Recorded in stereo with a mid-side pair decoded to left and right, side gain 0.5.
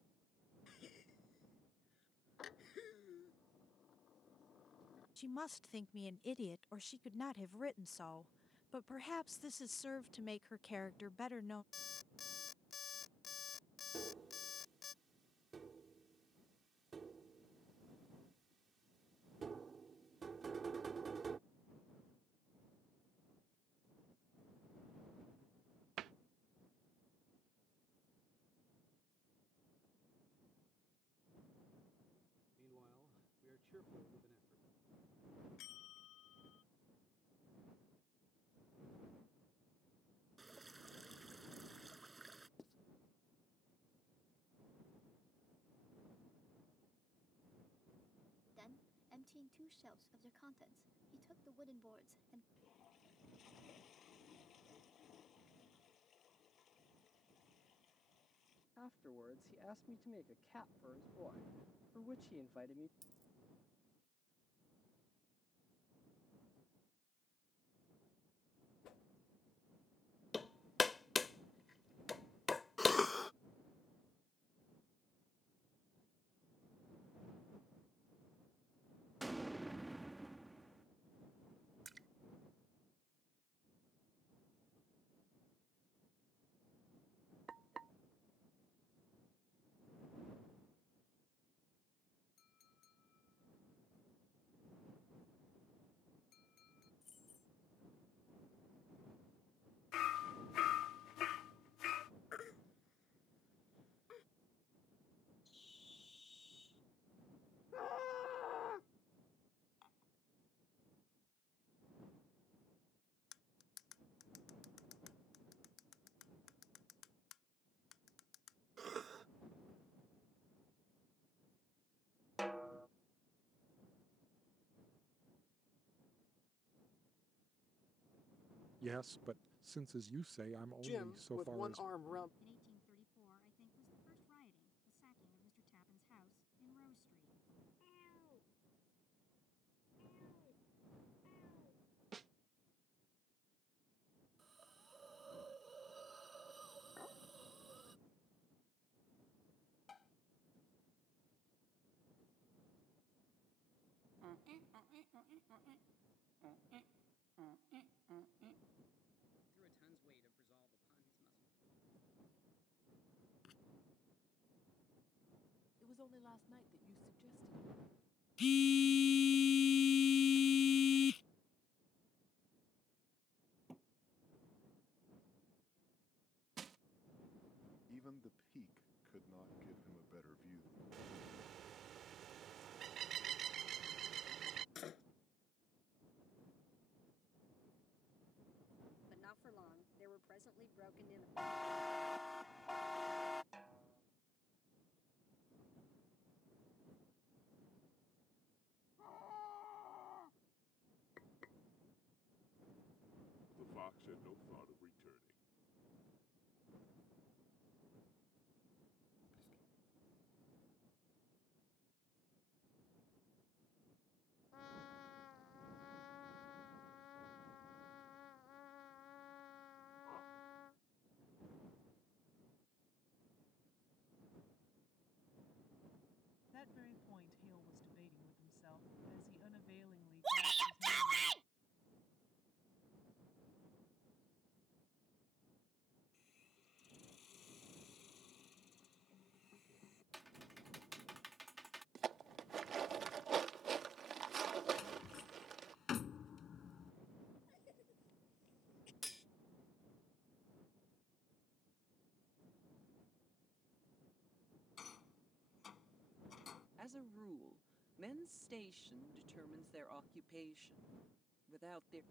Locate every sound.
0.7 s a gasp: 55° left
2.4 s a clunk: 50° left
5.2 s a woman speaking: 30° left
11.7 s an alarm clock: 45° left
13.9 s tapping: 35° right
26.0 s a cupboard door: 65° right
32.6 s a man speaking: 15° right
35.6 s a bell: 70° left
40.4 s dripping: 20° right
42.6 s writing: 20° left
48.6 s a woman speaking: 5° right
52.6 s a toilet flushing: 55° left
58.8 s a man speaking: 20° left
63.0 s a dropped coin: 30° right
68.8 s a whoosh: 65° left
70.3 s hammering: 25° left
72.8 s a cough: 20° left
79.2 s an explosion: 10° right
81.8 s a splash: 25° right
87.5 s frying: 35° right
92.4 s a clink: 60° left
97.0 s keys jangling: 40° left
99.9 s hammering: 70° left
102.3 s a baby crying: 50° left
105.5 s a bird: 25° left
107.7 s a scream: 60° left
109.8 s dishes clattering: 65° left
113.3 s cutlery clinking: 70° left
118.8 s a cough: 45° right
122.4 s a snare drum: 5° right
128.8 s a man speaking: 30° right
130.8 s a woman speaking: 45° left
132.4 s a woman speaking: 55° left
137.7 s a cat meowing: 70° left
142.1 s a snare drum: 40° right
144.4 s a hiss: 35° right
147.0 s a clink: 15° left
149.9 s tapping: 35° left
154.2 s a squeak: 70° right
159.5 s a man speaking: 60° left
163.4 s writing: 60° left
165.8 s a woman speaking: 25° left
168.4 s a phone buzzing: 50° left
173.7 s a thud: 10° right
176.6 s crushing: 45° right
177.9 s a man speaking: 15° left
180.9 s a bird: 60° right
184.8 s a door slam: 55° left
189.1 s a woman speaking: 65° left
191.4 s a buzzer: 15° left
193.5 s a snare drum: 15° right
199.0 s a scream: 65° left
201.2 s frying: 50° left
203.5 s a man speaking: 65° left
209.2 s whispering: 50° left
214.5 s a trumpet: 60° left
220.1 s a whoosh: 60° left
226.5 s a woman speaking: 65° left
230.2 s a shout: 30° right
236.1 s a hiss: 55° left
240.1 s typing on a keyboard: 10° right
241.9 s dishes clattering: 50° right
244.8 s a door slam: 45° left
247.5 s a cough: 65° left
249.0 s cutlery clinking: 5° left
254.8 s a rattle: 40° left
256.8 s a woman speaking: 15° right